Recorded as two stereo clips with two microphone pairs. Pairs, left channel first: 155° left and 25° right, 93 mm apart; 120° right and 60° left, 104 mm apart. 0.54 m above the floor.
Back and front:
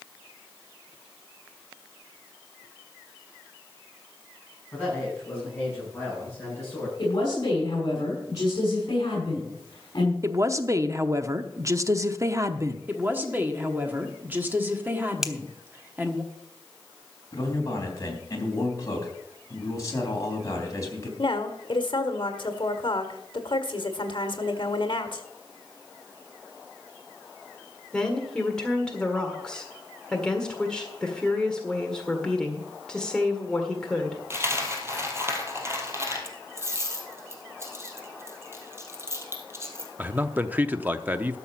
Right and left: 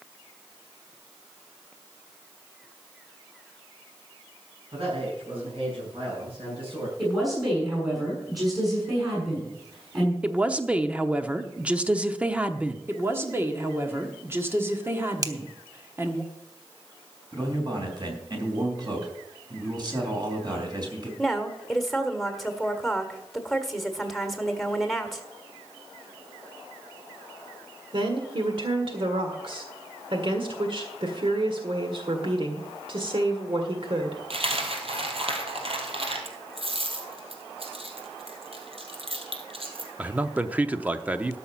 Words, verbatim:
For that age was an age of violence and disorder. It was obeyed, however, just as if they had been. And it was obeyed, however, just as if they had been. It was obeyed, however, just as if they had been. And put on your bonnet, then, and a warm cloak, and we will settle all about it as we go. No, it is seldom locked till four o'clock. The clerks use it sometimes when they go in and out. Then he returned to the rocks, against which the furious waves were beating, to save what he could. I have not been treated like that even.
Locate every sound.
4.7 s a man speaking: 90° left, 5.5 m
7.0 s a woman speaking: 110° left, 5.5 m
10.2 s a woman speaking: 15° right, 0.8 m
12.9 s a woman speaking: 20° left, 1.4 m
15.2 s a finger snap: 55° left, 0.8 m
17.3 s a man speaking: 105° left, 3.5 m
21.2 s a woman speaking: 150° left, 1.5 m
27.9 s a woman speaking: 75° left, 1.6 m
34.3 s a dropped coin: 35° left, 2 m
40.0 s a man speaking: 5° left, 0.6 m